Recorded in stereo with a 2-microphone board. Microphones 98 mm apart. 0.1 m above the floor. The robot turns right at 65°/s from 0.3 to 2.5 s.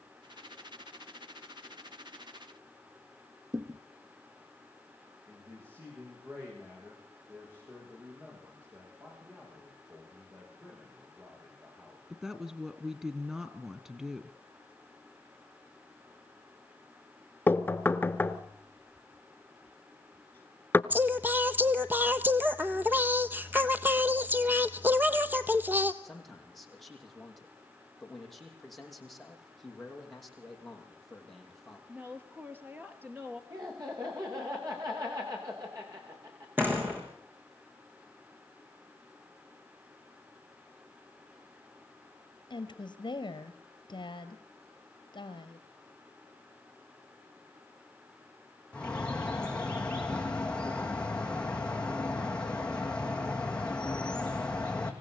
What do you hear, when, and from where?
3.5 s a thud: 45° right (ahead or behind), 1.1 m
5.3 s a man speaking: 25° right (ahead or behind), 10 m
12.1 s a woman speaking: 10° right (ahead or behind), 1.5 m
17.5 s knocking: 20° left (ahead or behind), 0.8 m
20.9 s singing: 20° right (ahead or behind), 0.9 m
26.0 s a man speaking: 5° left (ahead or behind), 5 m
31.9 s a woman speaking: 20° right (ahead or behind), 2.5 m
33.5 s laughter: 40° right (ahead or behind), 9 m
36.6 s a door slam: 20° right (ahead or behind), 5.5 m
42.5 s a woman speaking: 55° left (ahead or behind), 2 m
48.7 s a bird: 10° left (ahead or behind), 2.5 m